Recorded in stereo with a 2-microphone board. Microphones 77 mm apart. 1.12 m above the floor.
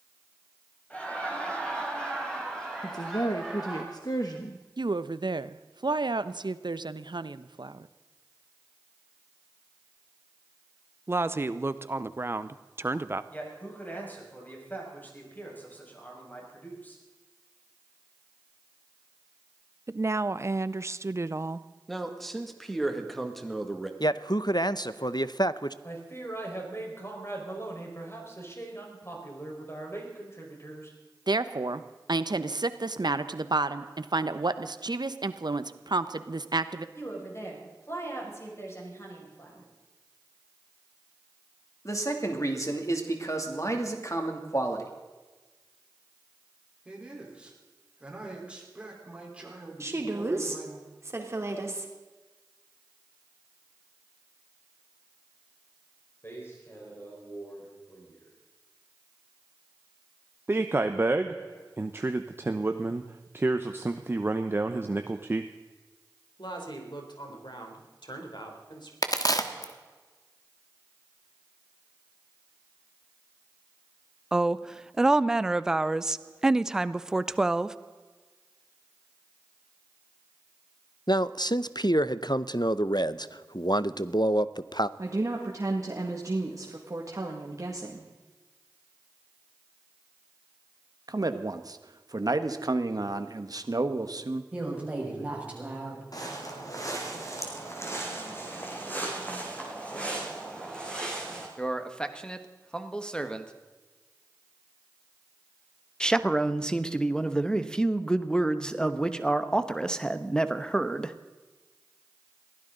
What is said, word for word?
It's a very pretty excursion. You over there, fly out and see if there's any honey in the flower. Lassie looked on the ground, turned about. Yet who could answer for the effect which the appearance of such an army might produce? But now I understood it all. Now, since Pierre had come to know the re- Yet who could answer for the effect which- I fear I have made Comrade Maloney perhaps a shade unpopular with our late contributors. Therefore, I intend to sift this matter to the bottom and find out what mischievous influence prompted this act of- You over there, fly out and see if there's any honey in the flower. The second reason is because light is a common quality. It is. And I expect my child... She does, my... said Philetus. Base Canada Award for year. Speak, I beg, entreated the Tin Woodman, tears of sympathy running down his nickel cheek. Lassie looked on the ground, turned about, and... Oh, at all manner of hours, any time before twelve. Now, since Pierre had come to know the Reds, who wanted to blow up the pop... I do not pretend to Emma's genius for foretelling and guessing. Come at once, for night is coming on, and the snow will soon... The old lady laughed loud. Your affectionate, humble servant... Chaperone seems to be one of the very few good words of which our authoress had never heard.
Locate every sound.
0.9 s laughter: 15° left (ahead or behind), 5.5 m; by 3.8 s 5° left (ahead or behind), 6.5 m
2.8 s a woman speaking: 55° left (ahead or behind), 1.3 m
4.8 s a woman speaking: 75° right (ahead or behind), 0.7 m
11.1 s a woman speaking: 35° right (ahead or behind), 0.7 m
13.3 s a man speaking: 25° left (ahead or behind), 5.5 m
19.9 s a woman speaking: 40° right (ahead or behind), 0.6 m
21.9 s a man speaking: 5° left (ahead or behind), 2.0 m
24.0 s a man speaking: 65° left (ahead or behind), 0.6 m
25.8 s a man speaking: 35° left (ahead or behind), 5 m
31.3 s a woman speaking: 65° right (ahead or behind), 0.9 m
37.0 s a woman speaking: 35° left (ahead or behind), 6 m
41.9 s a man speaking: 45° left (ahead or behind), 2.5 m
46.9 s a man speaking: 15° right (ahead or behind), 4 m
49.8 s a woman speaking: 40° right (ahead or behind), 3 m
56.2 s a man speaking: 35° left (ahead or behind), 4.5 m
60.5 s a man speaking: 30° right (ahead or behind), 0.8 m
66.4 s a woman speaking: 75° left (ahead or behind), 3.5 m
69.0 s a crack: 55° left (ahead or behind), 1.2 m
74.3 s a woman speaking: 10° right (ahead or behind), 0.5 m
81.1 s a man speaking: 65° left (ahead or behind), 0.5 m
85.0 s a woman speaking: 45° right (ahead or behind), 1.9 m
91.1 s a man speaking: 55° right (ahead or behind), 1.2 m
94.5 s a woman speaking: 20° right (ahead or behind), 6.5 m
96.1 s footsteps: 55° left (ahead or behind), 3.5 m; by 101.5 s 10° left (ahead or behind), 5.5 m
101.6 s a man speaking: 10° left (ahead or behind), 1.4 m
106.0 s a man speaking: 10° left (ahead or behind), 1.0 m